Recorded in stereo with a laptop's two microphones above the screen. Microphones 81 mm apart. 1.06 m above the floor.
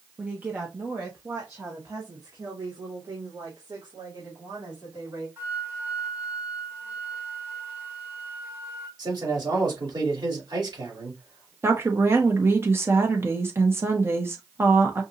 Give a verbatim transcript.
When you get up north, watch how the peasants kill these little things like six-legged iguanas that they raise. Simpson has almost completed his ice cavern. Doctor Brand would read you Saturdays and Sundays. Uh,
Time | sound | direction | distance
0.2 | a woman speaking | 15° right (ahead or behind) | 1.0 m
5.4 | a flute | 25° right (ahead or behind) | 2 m
9.0 | a man speaking | 60° right (ahead or behind) | 3.5 m
11.6 | a woman speaking | 30° right (ahead or behind) | 1.3 m